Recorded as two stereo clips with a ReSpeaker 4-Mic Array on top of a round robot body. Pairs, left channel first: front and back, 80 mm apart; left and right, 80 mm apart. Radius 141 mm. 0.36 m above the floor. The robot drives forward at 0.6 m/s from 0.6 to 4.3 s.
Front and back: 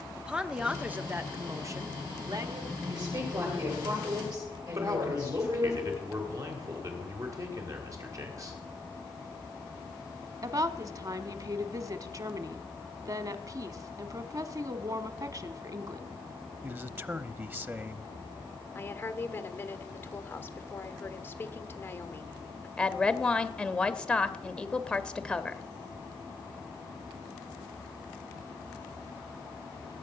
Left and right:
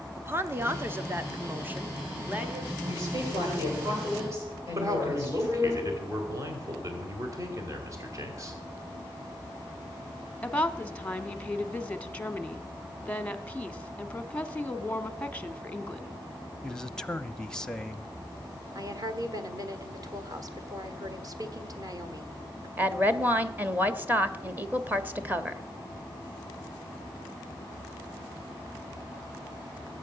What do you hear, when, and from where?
0.2 s a woman speaking: 110° right, 1.2 m; by 2.7 s 160° right, 1.9 m
2.8 s a woman speaking: 140° right, 9 m; by 5.8 s 145° right, 10 m
4.8 s a man speaking: 135° right, 2 m
10.4 s a woman speaking: 160° left, 1.2 m
16.6 s a man speaking: 160° left, 0.9 m
18.8 s a woman speaking: 60° right, 1.6 m
22.8 s a woman speaking: 65° right, 1.3 m